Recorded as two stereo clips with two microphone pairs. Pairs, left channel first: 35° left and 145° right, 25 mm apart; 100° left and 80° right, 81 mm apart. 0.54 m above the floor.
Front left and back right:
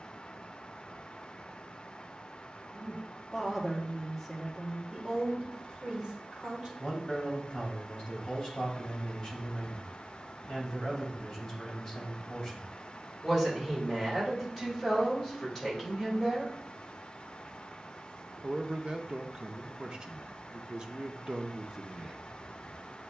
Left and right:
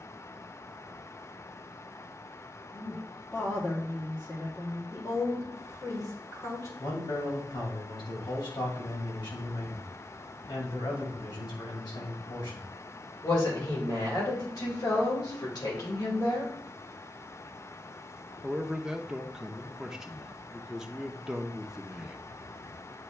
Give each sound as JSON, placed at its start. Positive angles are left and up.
{"t": 2.7, "sound": "a woman speaking", "azimuth_deg": 115, "distance_m": 1.3}
{"t": 4.9, "sound": "a woman speaking", "azimuth_deg": 145, "distance_m": 4.0}
{"t": 6.8, "sound": "a man speaking", "azimuth_deg": 105, "distance_m": 2.5}
{"t": 13.2, "sound": "a woman speaking", "azimuth_deg": 125, "distance_m": 2.5}
{"t": 18.4, "sound": "a man speaking", "azimuth_deg": -155, "distance_m": 0.7}